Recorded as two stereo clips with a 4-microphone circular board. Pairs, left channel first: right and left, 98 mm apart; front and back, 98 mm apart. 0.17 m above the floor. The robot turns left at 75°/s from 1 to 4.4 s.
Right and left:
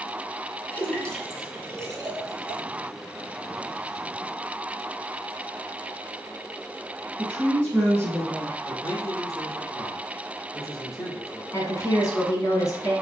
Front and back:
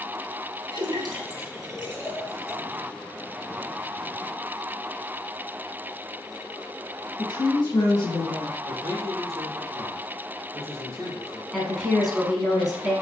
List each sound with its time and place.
0.7 s a splash: 160° right, 1.0 m; by 2.6 s 80° left, 1.0 m
7.2 s a woman speaking: 15° left, 1.8 m
8.7 s a man speaking: 130° right, 2.5 m
11.5 s a woman speaking: 85° right, 1.4 m